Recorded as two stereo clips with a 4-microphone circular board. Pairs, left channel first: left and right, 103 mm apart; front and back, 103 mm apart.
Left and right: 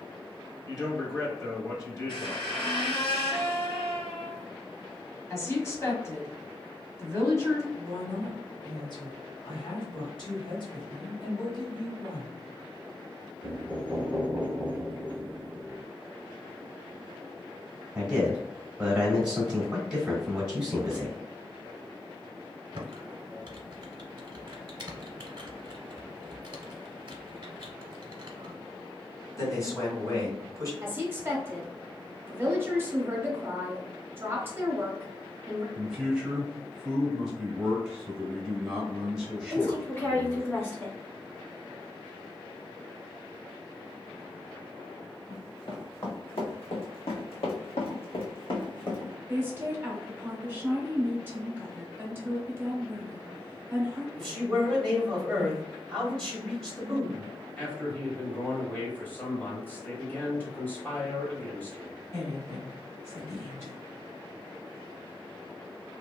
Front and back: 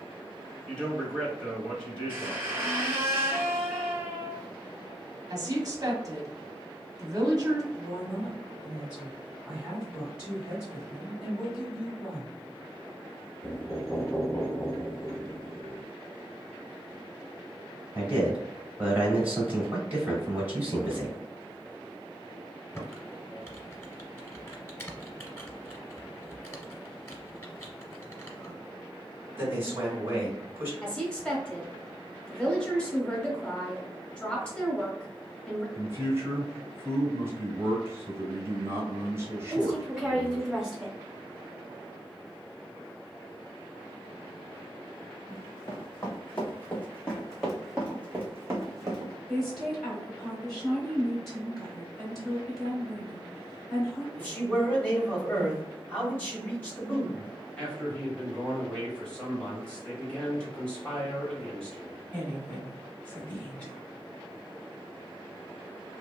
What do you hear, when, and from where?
0.7 s a man speaking: 75° left, 1.5 m
2.1 s a squeak: 110° left, 1.6 m
5.3 s a woman speaking: 140° left, 1.4 m
7.7 s a woman speaking: 105° left, 1.9 m
13.4 s knocking: 25° right, 1.1 m
17.9 s a man speaking: 145° right, 1.3 m
22.7 s typing on a keyboard: 60° right, 0.8 m
29.4 s a man speaking: 125° left, 1.8 m
30.8 s a woman speaking: 65° right, 1.0 m
35.8 s a man speaking: 165° right, 1.4 m
39.5 s a woman speaking: 110° left, 1.5 m
45.3 s running footsteps: 50° left, 1.7 m; by 49.1 s 135° left, 1.2 m
49.3 s a woman speaking: 80° right, 1.1 m
54.2 s a man speaking: 30° left, 1.5 m
57.6 s a man speaking: 60° left, 1.1 m
62.1 s a woman speaking: 65° left, 1.3 m